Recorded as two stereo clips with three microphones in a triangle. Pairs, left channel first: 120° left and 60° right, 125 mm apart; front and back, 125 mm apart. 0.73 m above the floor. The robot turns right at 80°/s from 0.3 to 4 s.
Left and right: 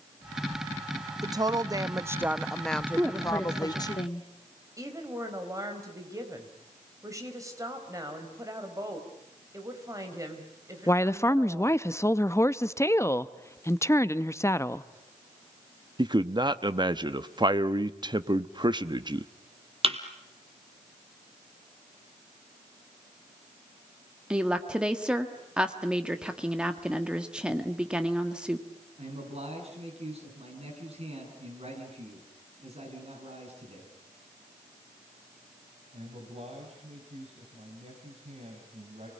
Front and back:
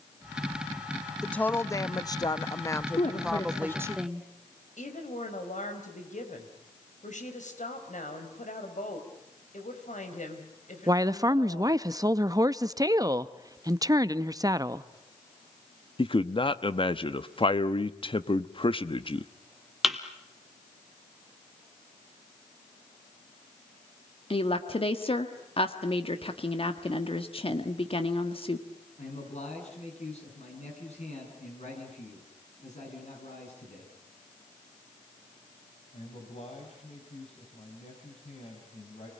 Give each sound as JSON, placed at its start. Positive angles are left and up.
{"t": 1.2, "sound": "a woman speaking", "azimuth_deg": -80, "distance_m": 0.5}
{"t": 3.0, "sound": "a woman speaking", "azimuth_deg": 10, "distance_m": 1.9}
{"t": 4.8, "sound": "a woman speaking", "azimuth_deg": 5, "distance_m": 4.0}
{"t": 10.9, "sound": "a woman speaking", "azimuth_deg": 160, "distance_m": 0.6}
{"t": 16.0, "sound": "a man speaking", "azimuth_deg": -20, "distance_m": 0.9}
{"t": 19.8, "sound": "a thud", "azimuth_deg": -90, "distance_m": 1.7}
{"t": 24.3, "sound": "a woman speaking", "azimuth_deg": 20, "distance_m": 1.6}
{"t": 29.0, "sound": "a man speaking", "azimuth_deg": -25, "distance_m": 7.5}
{"t": 35.9, "sound": "a man speaking", "azimuth_deg": -30, "distance_m": 5.0}